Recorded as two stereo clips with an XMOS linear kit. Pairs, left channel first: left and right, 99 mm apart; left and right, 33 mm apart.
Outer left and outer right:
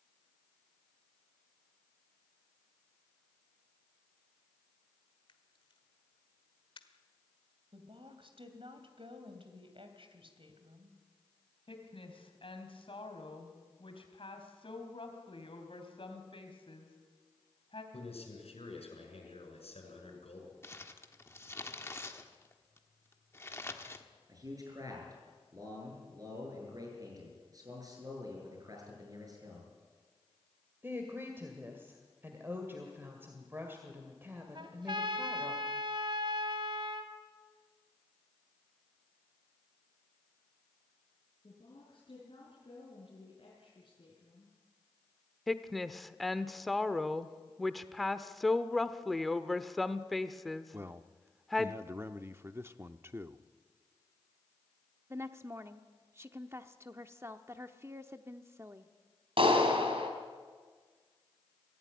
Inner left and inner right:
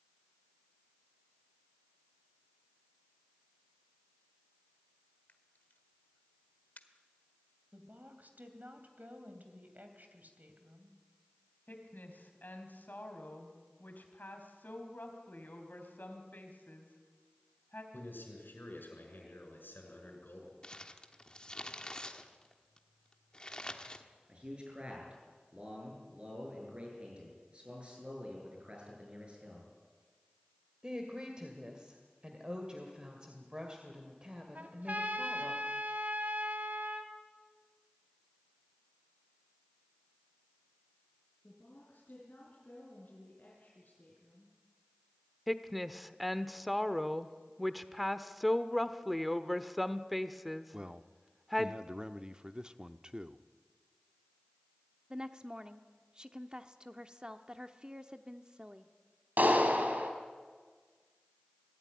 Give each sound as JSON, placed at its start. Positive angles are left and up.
{"t": 5.3, "sound": "a camera shutter", "side_deg": 55, "distance_m": 1.5}
{"t": 7.7, "sound": "a woman speaking", "side_deg": -60, "distance_m": 3.0}
{"t": 11.7, "sound": "a woman speaking", "side_deg": 60, "distance_m": 4.0}
{"t": 17.9, "sound": "a man speaking", "side_deg": 80, "distance_m": 6.5}
{"t": 20.6, "sound": "crumpling", "side_deg": 25, "distance_m": 1.4}
{"t": 24.3, "sound": "a man speaking", "side_deg": -35, "distance_m": 7.5}
{"t": 30.8, "sound": "a woman speaking", "side_deg": -20, "distance_m": 2.0}
{"t": 34.5, "sound": "a trumpet", "side_deg": -55, "distance_m": 1.8}
{"t": 41.4, "sound": "a woman speaking", "side_deg": 55, "distance_m": 5.5}
{"t": 45.5, "sound": "a woman speaking", "side_deg": 0, "distance_m": 1.0}
{"t": 50.7, "sound": "a man speaking", "side_deg": -25, "distance_m": 0.7}
{"t": 55.1, "sound": "a woman speaking", "side_deg": -25, "distance_m": 0.9}
{"t": 59.4, "sound": "a clap", "side_deg": -65, "distance_m": 3.0}